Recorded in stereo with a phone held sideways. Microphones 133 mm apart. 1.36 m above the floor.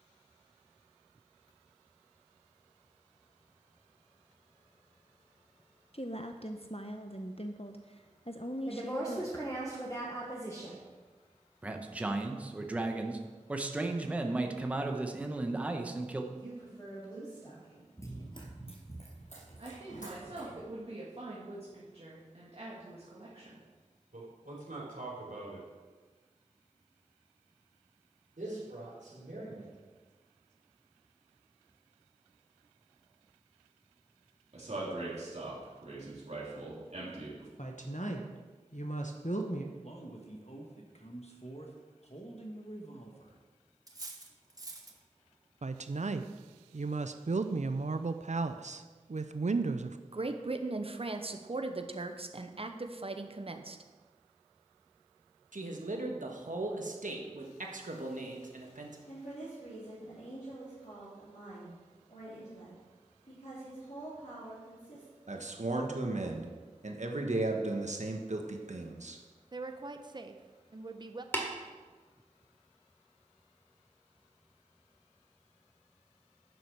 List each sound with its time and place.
5.9 s a woman speaking: 45° left (ahead or behind), 0.5 m
8.7 s a woman speaking: 25° left (ahead or behind), 1.3 m
11.6 s a man speaking: 10° right (ahead or behind), 0.9 m
16.3 s a woman speaking: 30° left (ahead or behind), 5.5 m
18.0 s running footsteps: 20° left (ahead or behind), 1.6 m; by 20.6 s 70° left (ahead or behind), 4.5 m
19.6 s a woman speaking: 50° right (ahead or behind), 1.9 m
24.1 s a man speaking: 85° right, 4 m
28.4 s a man speaking: 75° right (ahead or behind), 3.5 m
34.5 s a man speaking: 55° right (ahead or behind), 3.5 m
37.6 s a woman speaking: 65° left (ahead or behind), 0.8 m
39.7 s a man speaking: 55° left (ahead or behind), 1.2 m
43.9 s cutlery clinking: 25° right (ahead or behind), 1.0 m
45.6 s a woman speaking: 60° right (ahead or behind), 0.5 m
50.1 s a woman speaking: 45° right (ahead or behind), 0.8 m
55.5 s a man speaking: 75° right (ahead or behind), 1.5 m
59.1 s a woman speaking: 70° left (ahead or behind), 4 m
65.3 s a man speaking: 60° right (ahead or behind), 1.2 m
69.5 s a woman speaking: 35° right (ahead or behind), 0.6 m
71.3 s tapping: 15° left (ahead or behind), 1.5 m